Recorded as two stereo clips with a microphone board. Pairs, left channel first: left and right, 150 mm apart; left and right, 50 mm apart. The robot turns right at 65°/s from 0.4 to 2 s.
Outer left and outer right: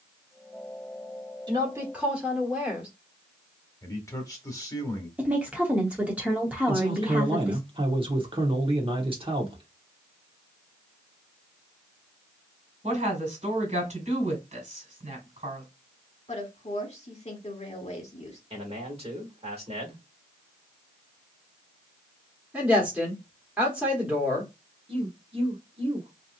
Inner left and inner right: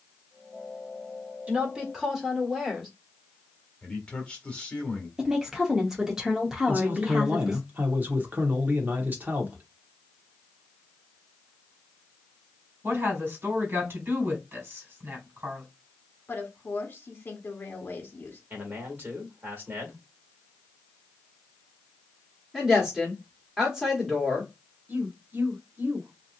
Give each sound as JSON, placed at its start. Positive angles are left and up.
{"t": 1.5, "sound": "a woman speaking", "azimuth_deg": -45, "distance_m": 1.4}
{"t": 3.8, "sound": "a man speaking", "side_deg": 20, "distance_m": 1.2}
{"t": 5.2, "sound": "a woman speaking", "side_deg": -10, "distance_m": 0.7}
{"t": 6.7, "sound": "a man speaking", "side_deg": -35, "distance_m": 0.8}
{"t": 12.8, "sound": "a woman speaking", "side_deg": -50, "distance_m": 2.0}
{"t": 16.3, "sound": "a woman speaking", "side_deg": 45, "distance_m": 1.2}
{"t": 18.5, "sound": "a man speaking", "side_deg": -40, "distance_m": 1.5}
{"t": 22.5, "sound": "a woman speaking", "side_deg": -10, "distance_m": 1.3}
{"t": 24.9, "sound": "a woman speaking", "side_deg": -40, "distance_m": 0.8}